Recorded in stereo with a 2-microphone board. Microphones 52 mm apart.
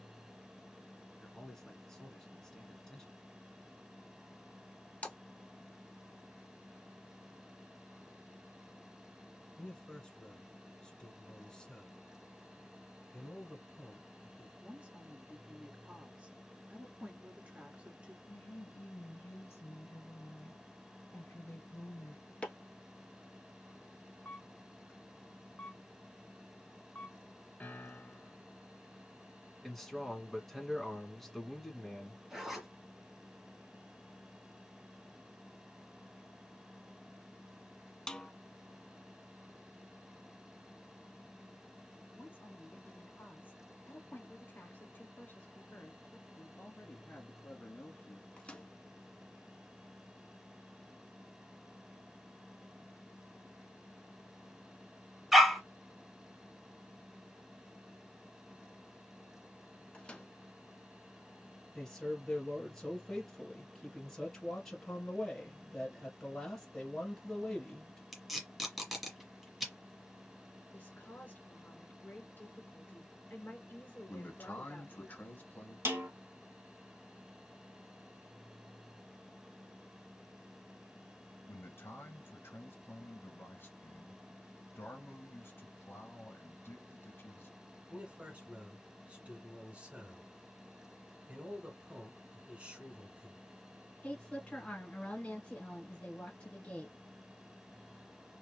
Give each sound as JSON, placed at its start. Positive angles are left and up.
{"t": 1.2, "sound": "a man speaking", "side_deg": 10, "distance_m": 1.7}
{"t": 5.0, "sound": "a splash", "side_deg": 30, "distance_m": 0.7}
{"t": 9.6, "sound": "a man speaking", "side_deg": 15, "distance_m": 1.1}
{"t": 14.6, "sound": "a woman speaking", "side_deg": -25, "distance_m": 1.7}
{"t": 18.3, "sound": "a woman speaking", "side_deg": 60, "distance_m": 1.9}
{"t": 22.4, "sound": "chopping", "side_deg": 25, "distance_m": 1.1}
{"t": 24.2, "sound": "a camera shutter", "side_deg": 25, "distance_m": 1.2}
{"t": 27.6, "sound": "a piano", "side_deg": 35, "distance_m": 0.8}
{"t": 29.6, "sound": "a man speaking", "side_deg": 0, "distance_m": 1.4}
{"t": 32.3, "sound": "a zipper", "side_deg": -5, "distance_m": 1.7}
{"t": 38.1, "sound": "a snare drum", "side_deg": 15, "distance_m": 0.5}
{"t": 42.1, "sound": "a woman speaking", "side_deg": 40, "distance_m": 2.0}
{"t": 46.4, "sound": "a man speaking", "side_deg": 40, "distance_m": 1.5}
{"t": 48.4, "sound": "a microwave", "side_deg": 20, "distance_m": 1.0}
{"t": 55.3, "sound": "a dog barking", "side_deg": -5, "distance_m": 1.4}
{"t": 59.9, "sound": "a microwave", "side_deg": 20, "distance_m": 1.1}
{"t": 61.8, "sound": "a man speaking", "side_deg": 15, "distance_m": 1.8}
{"t": 68.1, "sound": "tape being pulled", "side_deg": 0, "distance_m": 1.7}
{"t": 70.7, "sound": "a woman speaking", "side_deg": 40, "distance_m": 2.0}
{"t": 74.1, "sound": "a man speaking", "side_deg": 40, "distance_m": 1.7}
{"t": 75.8, "sound": "a snare drum", "side_deg": -60, "distance_m": 1.3}
{"t": 81.5, "sound": "a man speaking", "side_deg": 50, "distance_m": 2.0}
{"t": 87.9, "sound": "a man speaking", "side_deg": -25, "distance_m": 1.8}
{"t": 94.0, "sound": "a woman speaking", "side_deg": 20, "distance_m": 1.5}